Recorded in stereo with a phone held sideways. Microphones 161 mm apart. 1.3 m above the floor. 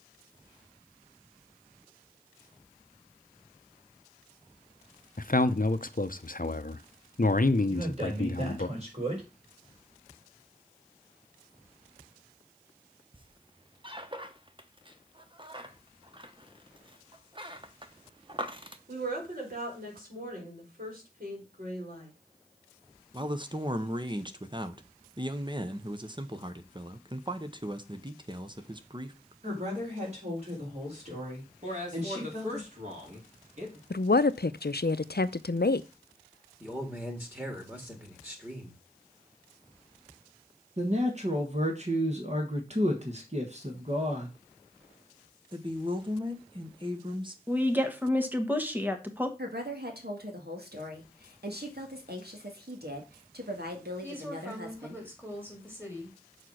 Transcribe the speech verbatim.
I found no explosives, however, nor any means of breaking down the book. That one's good. We were up and about next morning in the first faint gray light. While the storm raged without, the young man, who was a simple-hearted fellow, confided to us the details of his brief... Her brother had told her the whole story. For as for the first wrong, it... But what a picture she had attempted to make. The old man's terror must have been extreme. The natural virtues are gratuitous gifts of God. The bewilderment in Abram's... We get from Mister Bushy at the pub. Her brother had told her the whole story, and she felt as anxious as he did to provide Billy with another husband. These were from the public schools of the city.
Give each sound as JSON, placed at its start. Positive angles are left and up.
{"t": 5.2, "sound": "a man speaking", "side_deg": 60, "distance_m": 0.7}
{"t": 7.7, "sound": "a man speaking", "side_deg": -40, "distance_m": 4.5}
{"t": 13.1, "sound": "a squeak", "side_deg": -30, "distance_m": 0.8}
{"t": 18.9, "sound": "a woman speaking", "side_deg": -65, "distance_m": 4.0}
{"t": 23.1, "sound": "a man speaking", "side_deg": -30, "distance_m": 0.9}
{"t": 29.4, "sound": "a woman speaking", "side_deg": -50, "distance_m": 4.5}
{"t": 31.6, "sound": "a man speaking", "side_deg": -50, "distance_m": 4.0}
{"t": 33.9, "sound": "a woman speaking", "side_deg": 80, "distance_m": 0.5}
{"t": 36.6, "sound": "a man speaking", "side_deg": -10, "distance_m": 1.9}
{"t": 40.8, "sound": "a man speaking", "side_deg": -45, "distance_m": 1.4}
{"t": 45.5, "sound": "a woman speaking", "side_deg": -30, "distance_m": 1.3}
{"t": 47.5, "sound": "a woman speaking", "side_deg": -10, "distance_m": 1.4}
{"t": 49.4, "sound": "a woman speaking", "side_deg": -80, "distance_m": 1.9}
{"t": 54.0, "sound": "a woman speaking", "side_deg": -15, "distance_m": 3.5}